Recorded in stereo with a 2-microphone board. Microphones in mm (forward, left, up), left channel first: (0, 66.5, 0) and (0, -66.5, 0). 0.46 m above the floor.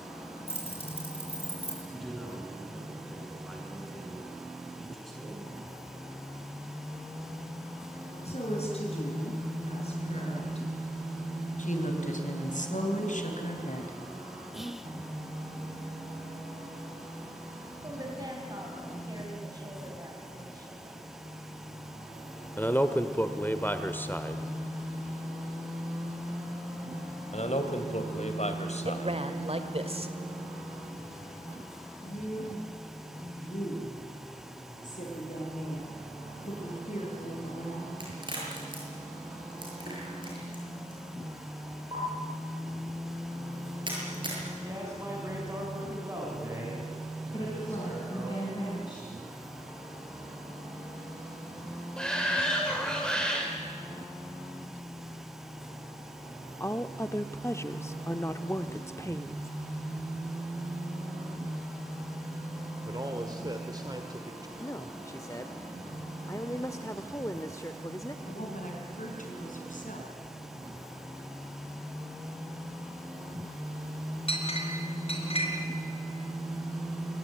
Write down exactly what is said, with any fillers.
So as to do as heard. She looked at him and slowly shook her head. An unopened book lay by her side. An unopened book lay by her side. It ran like this. You, you, said the young man, who could hear the word. That's my great daughter who's out today. But it was her man vanished. All other pleasures are not worth its pains. But all is said the scientific... No, she said. I only must have a hole in this shirt, what isn't it? The woman I referred to was herself.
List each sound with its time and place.
0.5 s keys jangling: 45° left (ahead or behind), 8.5 m
1.9 s a man speaking: 5° left (ahead or behind), 6.5 m
8.2 s a woman speaking: 50° left (ahead or behind), 7.5 m
11.6 s a woman speaking: 70° left (ahead or behind), 3.5 m
14.5 s whispering: centre (ahead or behind), 0.9 m
17.8 s a woman speaking: 30° right (ahead or behind), 3.5 m
22.6 s a man speaking: 15° left (ahead or behind), 1.3 m
27.3 s a man speaking: 60° left (ahead or behind), 3 m
28.9 s a man speaking: 50° right (ahead or behind), 2.0 m
32.0 s a woman speaking: 70° left (ahead or behind), 8 m
38.0 s a crack: 35° right (ahead or behind), 7 m
44.6 s a man speaking: 20° right (ahead or behind), 4.5 m
47.3 s a woman speaking: 35° left (ahead or behind), 5 m
52.0 s a shout: 5° left (ahead or behind), 1.9 m
56.6 s a woman speaking: 20° left (ahead or behind), 0.8 m
62.8 s a man speaking: 30° right (ahead or behind), 1.9 m
64.6 s a man speaking: 25° left (ahead or behind), 1.1 m
68.2 s a woman speaking: 75° left (ahead or behind), 6 m
74.3 s a clink: 45° left (ahead or behind), 4 m